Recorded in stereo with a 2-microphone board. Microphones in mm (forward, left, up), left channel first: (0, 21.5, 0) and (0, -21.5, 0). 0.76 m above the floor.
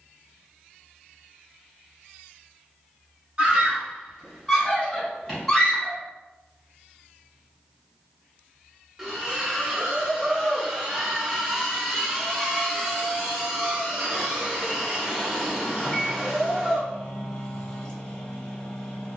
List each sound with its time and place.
3.4 s a scream: 25° right (ahead or behind), 1.5 m; by 6.0 s 20° left (ahead or behind), 2 m
9.0 s a splash: 5° right (ahead or behind), 0.9 m
15.8 s a microwave: 20° left (ahead or behind), 0.8 m